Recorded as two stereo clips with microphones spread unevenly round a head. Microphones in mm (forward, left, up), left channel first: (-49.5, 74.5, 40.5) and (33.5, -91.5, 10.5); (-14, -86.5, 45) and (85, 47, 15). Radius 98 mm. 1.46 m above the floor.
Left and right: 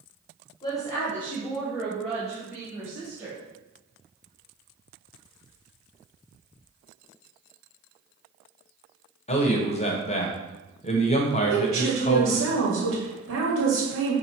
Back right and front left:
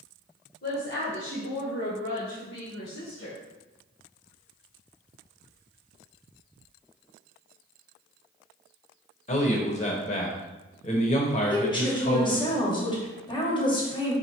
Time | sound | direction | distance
0.6 | a woman speaking | 175° right | 1.3 m
9.3 | a man speaking | 175° left | 1.2 m
11.5 | a woman speaking | 65° right | 2.5 m